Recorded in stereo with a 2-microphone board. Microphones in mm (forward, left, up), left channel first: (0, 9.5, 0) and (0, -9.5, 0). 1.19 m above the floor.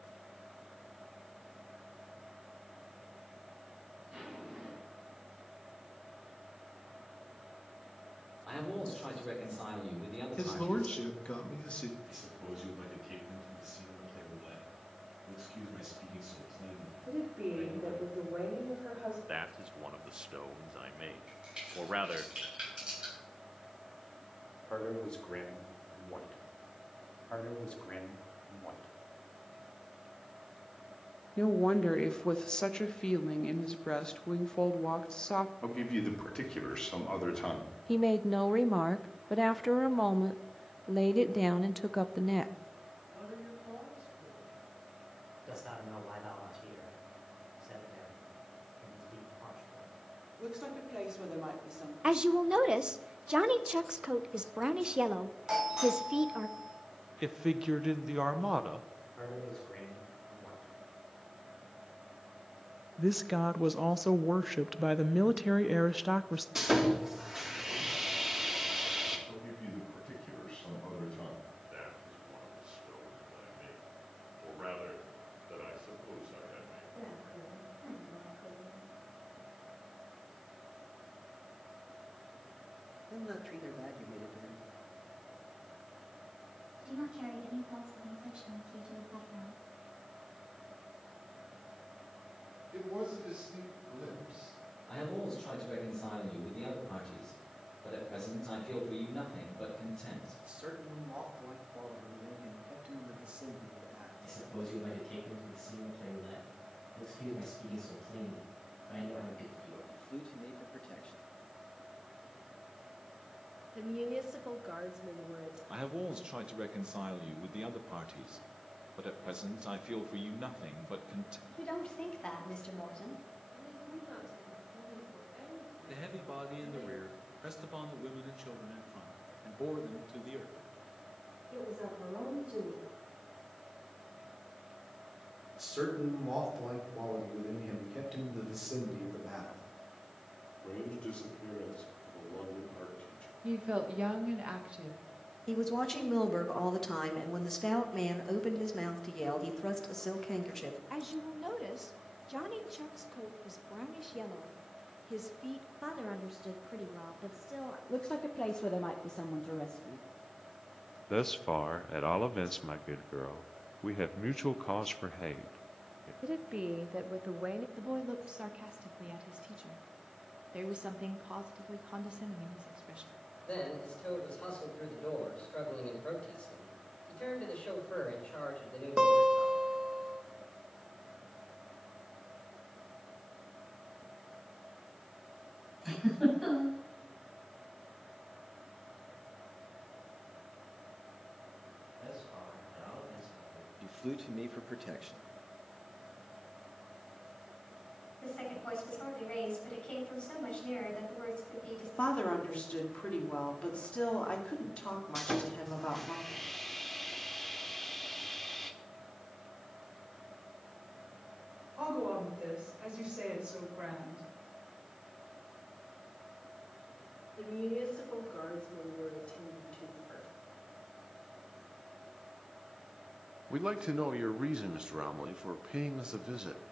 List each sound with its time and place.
4.1 s a zipper: 35° right (ahead or behind), 7.5 m
8.5 s a man speaking: 5° left (ahead or behind), 3.5 m
10.4 s a man speaking: 65° left (ahead or behind), 1.8 m
12.1 s a man speaking: 20° right (ahead or behind), 9 m
17.1 s a woman speaking: 80° right, 3.5 m
19.3 s a man speaking: 45° right (ahead or behind), 0.8 m
21.3 s a crack: 50° right (ahead or behind), 7 m
24.7 s a man speaking: 45° left (ahead or behind), 2.5 m
27.3 s a man speaking: 60° left (ahead or behind), 2.5 m
31.4 s a woman speaking: 40° left (ahead or behind), 0.8 m
35.6 s a man speaking: 35° left (ahead or behind), 2 m
37.9 s a woman speaking: centre (ahead or behind), 0.6 m
43.1 s a woman speaking: 85° right, 5.5 m
45.5 s a man speaking: 25° right (ahead or behind), 3.5 m
50.4 s a woman speaking: 35° right (ahead or behind), 2.5 m
52.0 s a woman speaking: 45° right (ahead or behind), 0.7 m
55.5 s a doorbell: 40° right (ahead or behind), 6 m
57.2 s a man speaking: 25° right (ahead or behind), 0.8 m
59.2 s a man speaking: 20° left (ahead or behind), 4 m
63.0 s a woman speaking: 10° right (ahead or behind), 0.5 m
66.5 s sawing: 25° right (ahead or behind), 3.5 m
69.3 s a man speaking: 40° left (ahead or behind), 5.5 m
71.7 s a man speaking: 50° right (ahead or behind), 4.5 m
76.9 s a woman speaking: 5° right (ahead or behind), 5.5 m
83.1 s a man speaking: 15° right (ahead or behind), 2 m
86.8 s a woman speaking: 55° right (ahead or behind), 6 m
92.7 s a man speaking: 75° right (ahead or behind), 4.5 m
94.9 s a man speaking: 15° left (ahead or behind), 4.5 m
100.5 s a man speaking: 70° right (ahead or behind), 2.5 m
104.2 s a man speaking: 25° left (ahead or behind), 6 m
109.9 s a man speaking: 55° left (ahead or behind), 1.6 m
113.8 s a woman speaking: 30° right (ahead or behind), 1.3 m
115.7 s a man speaking: 45° right (ahead or behind), 1.1 m
121.5 s a woman speaking: 45° left (ahead or behind), 2 m
123.5 s a woman speaking: 25° right (ahead or behind), 7.5 m
125.9 s a man speaking: 25° right (ahead or behind), 1.6 m
131.5 s a woman speaking: 55° right (ahead or behind), 7.5 m
135.6 s a man speaking: 10° right (ahead or behind), 3.5 m
140.6 s a man speaking: 70° left (ahead or behind), 3.5 m
143.4 s a woman speaking: 60° right (ahead or behind), 1.6 m
145.5 s a woman speaking: 20° left (ahead or behind), 1.9 m
150.9 s a woman speaking: 10° right (ahead or behind), 1.3 m
155.8 s a woman speaking: 20° right (ahead or behind), 1.1 m
157.9 s a woman speaking: 40° left (ahead or behind), 0.9 m
161.1 s a man speaking: 20° left (ahead or behind), 0.5 m
166.2 s a woman speaking: 55° right (ahead or behind), 0.8 m
167.8 s a woman speaking: 60° right (ahead or behind), 1.2 m
173.5 s a man speaking: 75° left (ahead or behind), 4 m
179.0 s a guitar: 45° right (ahead or behind), 1.4 m
185.8 s a giggle: centre (ahead or behind), 6 m
192.0 s a man speaking: 20° right (ahead or behind), 6.5 m
193.8 s a man speaking: 15° right (ahead or behind), 0.8 m
198.2 s a woman speaking: 60° left (ahead or behind), 7 m
202.0 s a woman speaking: 80° left, 2 m
205.2 s sawing: 10° left (ahead or behind), 1.2 m
211.8 s a woman speaking: 60° right (ahead or behind), 5.5 m
217.4 s a woman speaking: 65° left (ahead or behind), 4.5 m
223.5 s a man speaking: 45° right (ahead or behind), 0.8 m